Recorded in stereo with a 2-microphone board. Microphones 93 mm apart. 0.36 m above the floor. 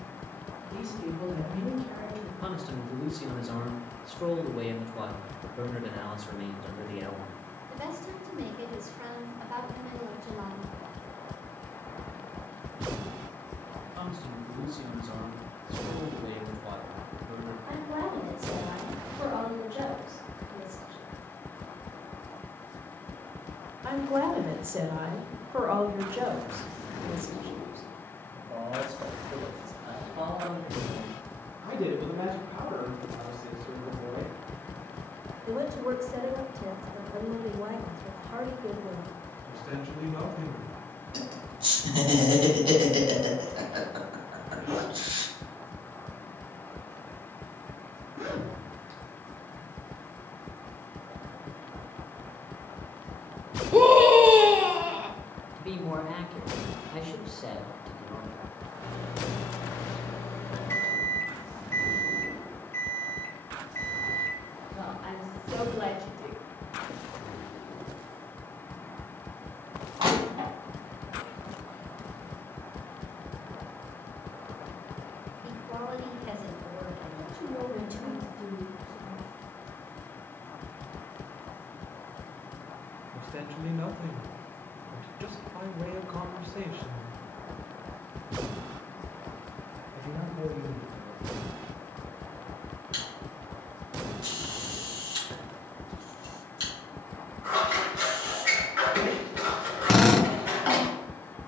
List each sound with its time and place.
0.7 s a woman speaking: 10° right (ahead or behind), 3 m
2.4 s a man speaking: centre (ahead or behind), 0.9 m
7.7 s a woman speaking: 30° right (ahead or behind), 0.9 m
13.9 s a man speaking: 55° right (ahead or behind), 1.5 m
17.7 s a woman speaking: 40° right (ahead or behind), 1.7 m
23.8 s a woman speaking: 25° right (ahead or behind), 1.0 m
28.4 s a man speaking: 40° right (ahead or behind), 1.4 m
29.8 s a man speaking: 65° right (ahead or behind), 2 m
31.6 s a man speaking: 45° right (ahead or behind), 4 m
35.5 s a woman speaking: 30° right (ahead or behind), 1.0 m
39.5 s a man speaking: 10° left (ahead or behind), 2.5 m
41.1 s laughter: 65° right (ahead or behind), 3 m
44.2 s a zipper: 30° right (ahead or behind), 1.7 m
53.7 s a scream: 20° right (ahead or behind), 0.8 m
55.6 s a man speaking: 5° left (ahead or behind), 1.2 m
58.8 s a microwave: 25° left (ahead or behind), 0.9 m
64.7 s a woman speaking: centre (ahead or behind), 2.5 m
70.0 s crushing: 60° right (ahead or behind), 2.5 m
75.4 s a woman speaking: 20° right (ahead or behind), 1.1 m
77.1 s a woman speaking: 20° right (ahead or behind), 2.5 m
83.1 s a man speaking: 20° right (ahead or behind), 1.0 m
90.0 s a man speaking: 35° right (ahead or behind), 1.5 m
92.9 s a camera shutter: 55° right (ahead or behind), 3 m
97.4 s scissors: 20° right (ahead or behind), 3 m
99.9 s a drill: 5° left (ahead or behind), 0.9 m